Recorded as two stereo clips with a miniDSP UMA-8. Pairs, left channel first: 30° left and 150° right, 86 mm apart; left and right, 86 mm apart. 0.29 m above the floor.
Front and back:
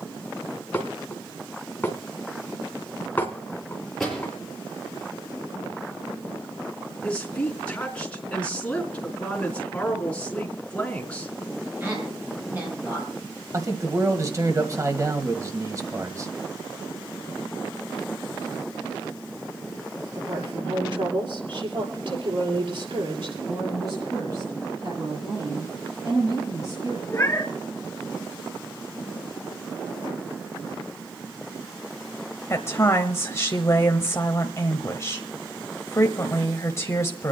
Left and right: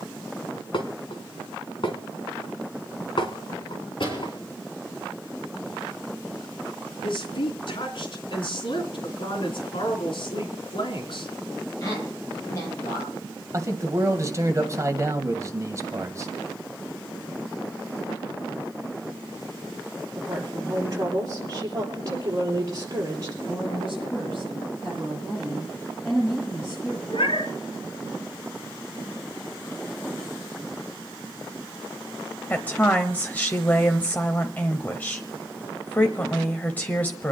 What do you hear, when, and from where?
0.7 s dishes clattering: 100° left, 1.9 m
4.0 s a door slam: 120° left, 5.5 m
7.0 s a woman speaking: 105° left, 3.5 m
11.8 s a woman speaking: 145° left, 9 m
13.5 s a man speaking: 120° right, 1.8 m
20.2 s a woman speaking: 140° right, 6.5 m
23.4 s a woman speaking: 165° left, 9.5 m
27.1 s a cat meowing: 95° left, 2.5 m
32.5 s a woman speaking: 35° left, 1.0 m